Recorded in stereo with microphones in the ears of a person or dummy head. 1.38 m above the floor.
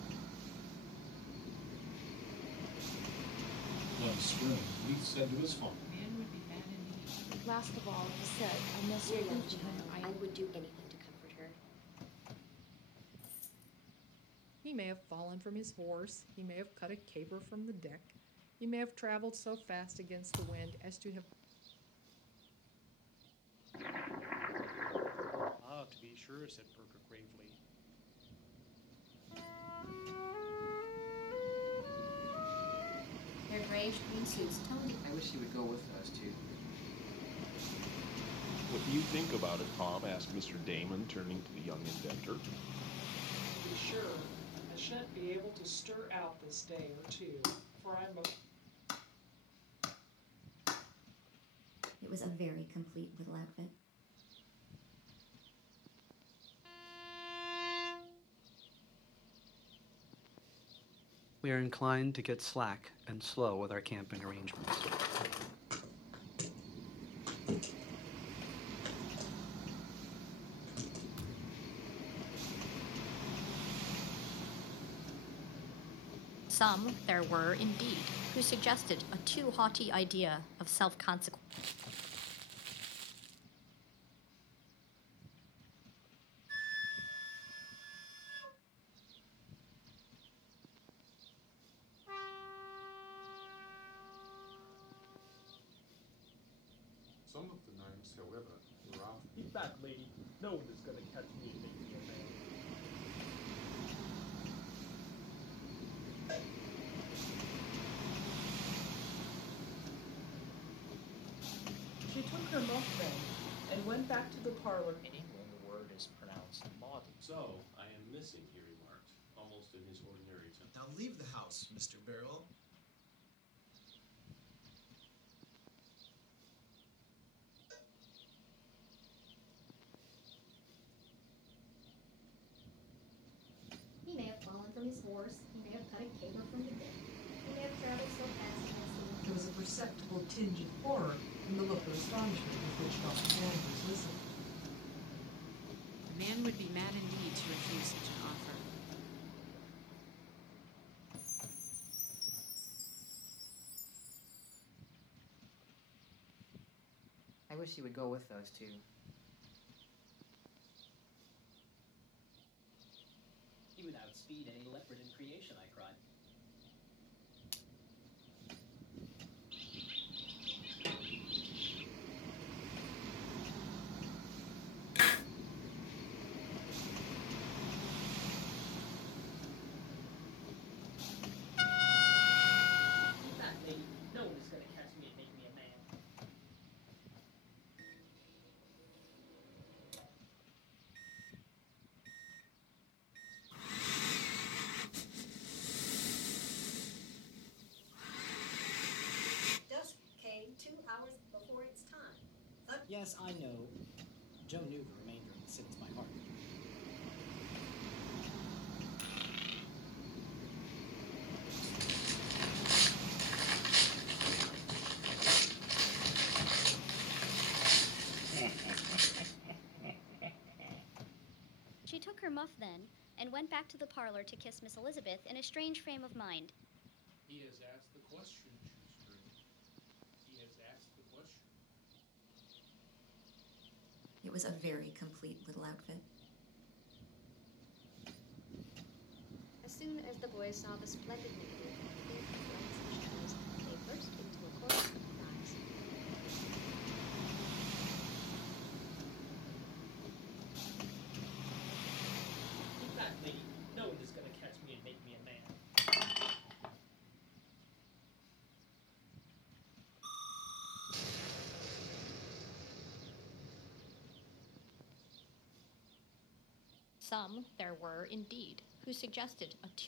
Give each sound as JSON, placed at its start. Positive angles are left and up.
{"t": 4.0, "sound": "a man speaking", "side_deg": -50, "distance_m": 8.0}
{"t": 5.8, "sound": "a woman speaking", "side_deg": -15, "distance_m": 6.5}
{"t": 7.5, "sound": "a woman speaking", "side_deg": 40, "distance_m": 0.8}
{"t": 9.1, "sound": "a woman speaking", "side_deg": -5, "distance_m": 2.0}
{"t": 13.2, "sound": "keys jangling", "side_deg": 20, "distance_m": 1.6}
{"t": 14.6, "sound": "a woman speaking", "side_deg": -40, "distance_m": 0.7}
{"t": 20.3, "sound": "a thud", "side_deg": -30, "distance_m": 1.1}
{"t": 23.7, "sound": "boiling", "side_deg": -5, "distance_m": 2.0}
{"t": 25.6, "sound": "a man speaking", "side_deg": 0, "distance_m": 1.3}
{"t": 29.3, "sound": "a flute", "side_deg": 30, "distance_m": 0.7}
{"t": 33.5, "sound": "a woman speaking", "side_deg": 45, "distance_m": 3.0}
{"t": 35.0, "sound": "a man speaking", "side_deg": -50, "distance_m": 7.5}
{"t": 38.7, "sound": "a man speaking", "side_deg": -5, "distance_m": 0.6}
{"t": 43.5, "sound": "a woman speaking", "side_deg": -45, "distance_m": 7.5}
{"t": 47.4, "sound": "a clap", "side_deg": 65, "distance_m": 1.7}
{"t": 52.0, "sound": "a woman speaking", "side_deg": -65, "distance_m": 1.1}
{"t": 56.6, "sound": "a violin", "side_deg": -5, "distance_m": 0.6}
{"t": 61.4, "sound": "a man speaking", "side_deg": -5, "distance_m": 0.6}
{"t": 64.3, "sound": "a drawer", "side_deg": 15, "distance_m": 0.6}
{"t": 65.7, "sound": "a thud", "side_deg": -30, "distance_m": 3.5}
{"t": 71.2, "sound": "a thud", "side_deg": -15, "distance_m": 5.5}
{"t": 76.5, "sound": "a woman speaking", "side_deg": 65, "distance_m": 0.7}
{"t": 81.5, "sound": "crumpling", "side_deg": -30, "distance_m": 0.5}
{"t": 86.5, "sound": "a flute", "side_deg": -55, "distance_m": 6.0}
{"t": 92.1, "sound": "a trumpet", "side_deg": -15, "distance_m": 3.5}
{"t": 97.3, "sound": "a man speaking", "side_deg": -15, "distance_m": 3.0}
{"t": 99.4, "sound": "a man speaking", "side_deg": 25, "distance_m": 1.1}
{"t": 106.3, "sound": "a cowbell", "side_deg": -15, "distance_m": 5.0}
{"t": 112.1, "sound": "a woman speaking", "side_deg": 20, "distance_m": 3.0}
{"t": 115.0, "sound": "a man speaking", "side_deg": 25, "distance_m": 1.6}
{"t": 117.2, "sound": "a man speaking", "side_deg": -30, "distance_m": 4.0}
{"t": 120.7, "sound": "a man speaking", "side_deg": -85, "distance_m": 3.0}
{"t": 127.7, "sound": "a cowbell", "side_deg": -80, "distance_m": 3.0}
{"t": 134.1, "sound": "a woman speaking", "side_deg": -40, "distance_m": 2.5}
{"t": 139.3, "sound": "a woman speaking", "side_deg": 0, "distance_m": 6.0}
{"t": 143.1, "sound": "a camera shutter", "side_deg": -25, "distance_m": 1.7}
{"t": 146.1, "sound": "a woman speaking", "side_deg": -60, "distance_m": 0.9}
{"t": 151.2, "sound": "a chime", "side_deg": 5, "distance_m": 7.0}
{"t": 157.5, "sound": "a man speaking", "side_deg": 15, "distance_m": 1.5}
{"t": 163.8, "sound": "a man speaking", "side_deg": 10, "distance_m": 6.5}
{"t": 167.5, "sound": "a splash", "side_deg": 10, "distance_m": 0.7}
{"t": 169.5, "sound": "a bird", "side_deg": -5, "distance_m": 0.9}
{"t": 170.8, "sound": "a snare drum", "side_deg": -40, "distance_m": 2.0}
{"t": 174.9, "sound": "a hiss", "side_deg": 30, "distance_m": 1.1}
{"t": 181.6, "sound": "a trumpet", "side_deg": 60, "distance_m": 0.8}
{"t": 183.2, "sound": "a man speaking", "side_deg": -70, "distance_m": 2.0}
{"t": 187.8, "sound": "a microwave", "side_deg": -60, "distance_m": 2.5}
{"t": 193.5, "sound": "breathing", "side_deg": 65, "distance_m": 0.8}
{"t": 199.7, "sound": "a woman speaking", "side_deg": -55, "distance_m": 4.0}
{"t": 202.9, "sound": "a man speaking", "side_deg": 35, "distance_m": 1.8}
{"t": 209.0, "sound": "a dropped coin", "side_deg": -45, "distance_m": 2.5}
{"t": 211.6, "sound": "tearing paper", "side_deg": -15, "distance_m": 5.0}
{"t": 218.3, "sound": "laughter", "side_deg": -20, "distance_m": 0.6}
{"t": 221.9, "sound": "a woman speaking", "side_deg": 55, "distance_m": 0.5}
{"t": 227.3, "sound": "a man speaking", "side_deg": -45, "distance_m": 5.0}
{"t": 234.2, "sound": "a woman speaking", "side_deg": -70, "distance_m": 1.6}
{"t": 239.6, "sound": "a woman speaking", "side_deg": 20, "distance_m": 1.6}
{"t": 244.7, "sound": "crushing", "side_deg": -30, "distance_m": 1.9}
{"t": 252.8, "sound": "a man speaking", "side_deg": -35, "distance_m": 3.0}
{"t": 255.8, "sound": "dishes clattering", "side_deg": 5, "distance_m": 1.1}
{"t": 260.0, "sound": "an explosion", "side_deg": -60, "distance_m": 3.5}
{"t": 267.0, "sound": "a woman speaking", "side_deg": 25, "distance_m": 0.9}